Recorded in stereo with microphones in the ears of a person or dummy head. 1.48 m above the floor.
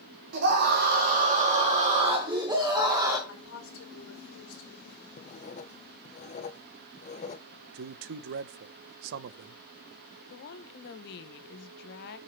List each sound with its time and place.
0.3 s a scream: 50° right (ahead or behind), 3 m; by 3.2 s 10° right (ahead or behind), 3.5 m
3.3 s a woman speaking: 80° left, 4 m
5.2 s writing: 40° left (ahead or behind), 0.9 m
7.7 s a man speaking: 60° right (ahead or behind), 0.7 m
10.3 s a woman speaking: 60° left (ahead or behind), 1.1 m